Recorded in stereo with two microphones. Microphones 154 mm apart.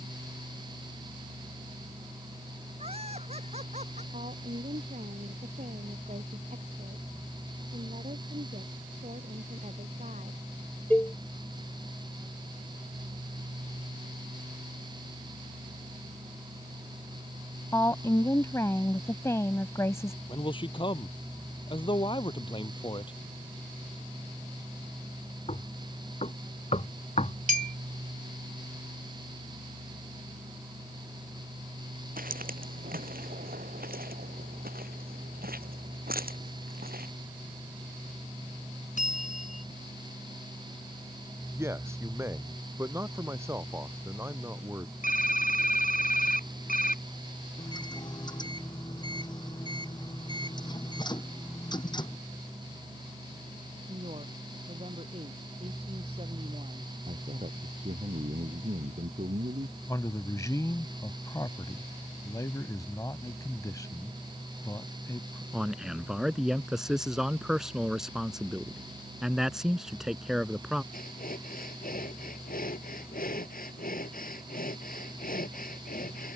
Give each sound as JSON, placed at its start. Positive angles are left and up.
{"t": 2.8, "sound": "laughter", "side_deg": -45}
{"t": 4.1, "sound": "a woman speaking", "side_deg": -55}
{"t": 10.9, "sound": "a cowbell", "side_deg": 10}
{"t": 17.7, "sound": "a woman speaking", "side_deg": 20}
{"t": 20.3, "sound": "a man speaking", "side_deg": 35}
{"t": 25.5, "sound": "knocking", "side_deg": 45}
{"t": 27.5, "sound": "a clink", "side_deg": -65}
{"t": 32.2, "sound": "footsteps", "side_deg": -70}
{"t": 39.0, "sound": "a bell", "side_deg": 55}
{"t": 41.5, "sound": "a man speaking", "side_deg": -15}
{"t": 45.0, "sound": "typing on a keyboard", "side_deg": 65}
{"t": 47.6, "sound": "a microwave", "side_deg": 30}
{"t": 53.9, "sound": "a woman speaking", "side_deg": -40}
{"t": 57.1, "sound": "a man speaking", "side_deg": -50}
{"t": 59.9, "sound": "a man speaking", "side_deg": 25}
{"t": 65.5, "sound": "a man speaking", "side_deg": -5}
{"t": 70.9, "sound": "breathing", "side_deg": 75}